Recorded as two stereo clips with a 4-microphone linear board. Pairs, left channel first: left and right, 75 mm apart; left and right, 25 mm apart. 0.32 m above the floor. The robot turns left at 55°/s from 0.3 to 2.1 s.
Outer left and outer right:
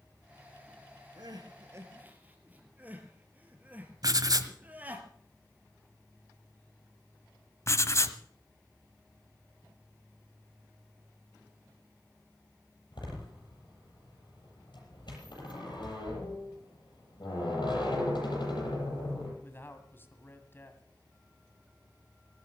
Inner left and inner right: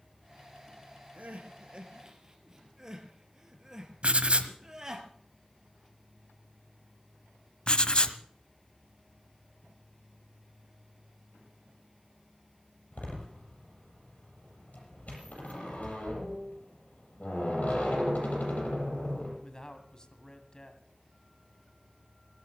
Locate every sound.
1.2 s crying: 75° right (ahead or behind), 2 m; by 5.0 s 25° right (ahead or behind), 2 m
4.0 s writing: 55° right (ahead or behind), 1.5 m
7.7 s writing: 40° left (ahead or behind), 1.1 m
12.9 s a door slam: 80° left, 7.5 m
19.4 s a man speaking: 30° left (ahead or behind), 1.9 m